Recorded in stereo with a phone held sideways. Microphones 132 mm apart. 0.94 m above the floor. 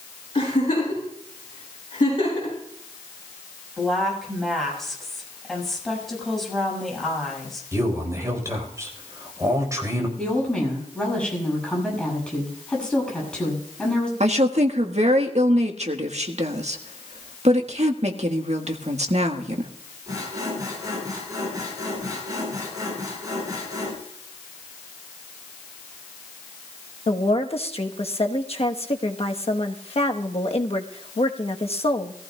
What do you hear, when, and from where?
0.3 s a giggle: 40° left (ahead or behind), 9 m
3.8 s a woman speaking: centre (ahead or behind), 6.5 m
7.7 s a man speaking: 25° right (ahead or behind), 4 m
10.2 s a woman speaking: 5° left (ahead or behind), 8 m
14.2 s a woman speaking: 55° right (ahead or behind), 1.4 m
20.1 s sawing: 30° right (ahead or behind), 7 m
27.1 s a woman speaking: 50° left (ahead or behind), 1.1 m